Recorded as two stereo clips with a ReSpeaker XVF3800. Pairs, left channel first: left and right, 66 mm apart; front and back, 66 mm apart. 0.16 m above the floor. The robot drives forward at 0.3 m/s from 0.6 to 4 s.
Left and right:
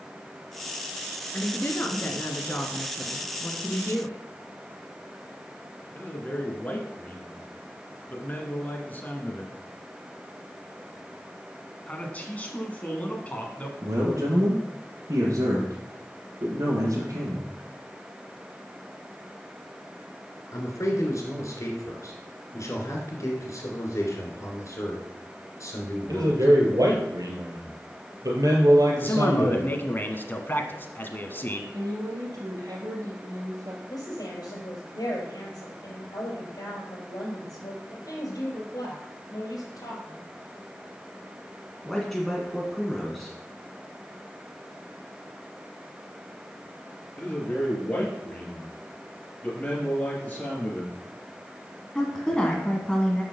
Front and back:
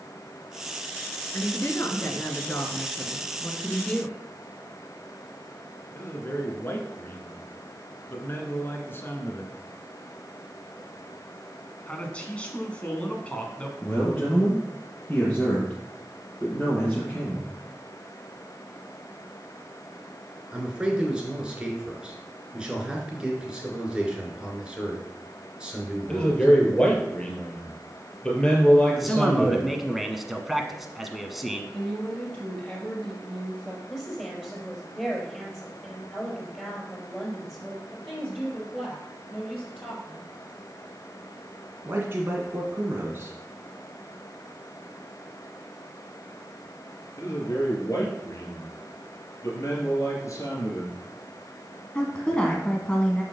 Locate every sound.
1.3 s a woman speaking: 35° left, 1.9 m; by 4.2 s 65° left, 1.5 m
6.0 s a man speaking: 35° left, 1.9 m
11.9 s a man speaking: 50° left, 1.7 m
13.8 s a man speaking: 75° right, 2 m
20.5 s a man speaking: 105° left, 2.5 m
26.1 s a man speaking: 75° right, 3 m
29.0 s a man speaking: 95° left, 1.2 m
31.7 s a woman speaking: 80° right, 3 m
33.9 s a woman speaking: 80° left, 4 m
37.9 s a woman speaking: 70° left, 4 m
41.9 s a man speaking: 175° left, 1.8 m
47.2 s a man speaking: 30° left, 3.5 m
52.0 s a woman speaking: 40° left, 1.4 m